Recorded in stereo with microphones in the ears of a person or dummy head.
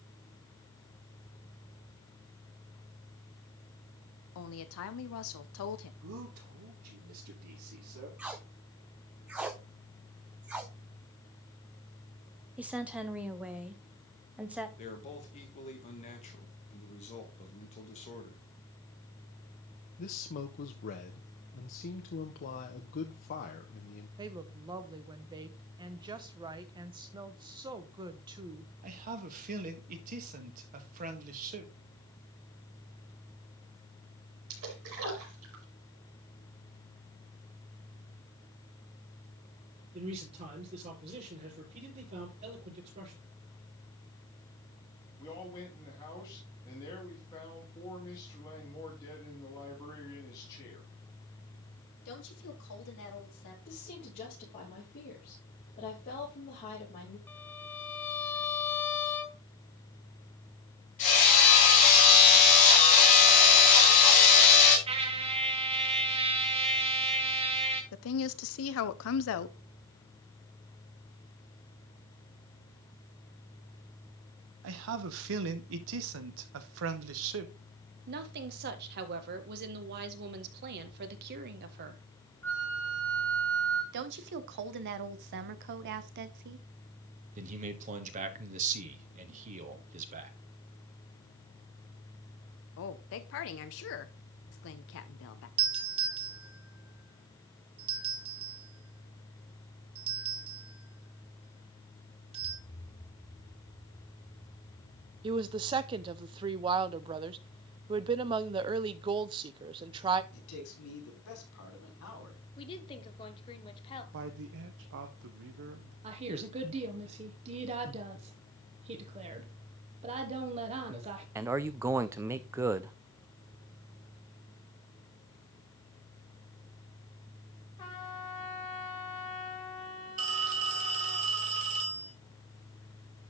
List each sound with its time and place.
4.3 s a woman speaking: 70° left (ahead or behind), 0.7 m
6.0 s a man speaking: 75° right (ahead or behind), 4.5 m
8.2 s tape being pulled: 5° right (ahead or behind), 0.7 m
12.6 s a woman speaking: 10° right (ahead or behind), 1.0 m
14.8 s a man speaking: 35° left (ahead or behind), 1.7 m
20.0 s a man speaking: 50° left (ahead or behind), 1.0 m
24.2 s a woman speaking: 20° right (ahead or behind), 1.1 m
28.8 s a man speaking: 40° right (ahead or behind), 1.9 m
34.5 s a splash: 70° right (ahead or behind), 4.5 m
39.9 s a man speaking: 35° right (ahead or behind), 5 m
45.2 s a man speaking: 20° left (ahead or behind), 3 m
52.0 s a woman speaking: 65° left (ahead or behind), 4 m
53.6 s a woman speaking: 35° left (ahead or behind), 4.5 m
57.3 s a violin: 10° left (ahead or behind), 0.6 m
61.0 s hammering: 35° left (ahead or behind), 4 m
64.9 s a trumpet: 25° right (ahead or behind), 1.3 m
67.9 s a woman speaking: 70° left (ahead or behind), 0.8 m
74.6 s a man speaking: 65° right (ahead or behind), 1.3 m
78.1 s a woman speaking: 50° right (ahead or behind), 1.5 m
82.4 s a flute: 10° left (ahead or behind), 2 m
83.9 s a woman speaking: 55° right (ahead or behind), 1.0 m
87.3 s a man speaking: 40° right (ahead or behind), 1.4 m
92.8 s a woman speaking: 60° left (ahead or behind), 0.8 m
95.6 s a doorbell: 30° right (ahead or behind), 2.5 m
102.4 s an explosion: 40° left (ahead or behind), 2 m
105.2 s a woman speaking: 25° right (ahead or behind), 0.7 m
110.3 s a man speaking: 75° left (ahead or behind), 4.5 m
112.6 s a woman speaking: 25° left (ahead or behind), 1.6 m
114.1 s a man speaking: 65° right (ahead or behind), 1.1 m
116.0 s a woman speaking: 30° right (ahead or behind), 1.4 m
121.3 s a man speaking: 15° right (ahead or behind), 0.6 m
127.8 s a trumpet: 25° left (ahead or behind), 4 m
130.2 s a phone ringing: 40° right (ahead or behind), 3 m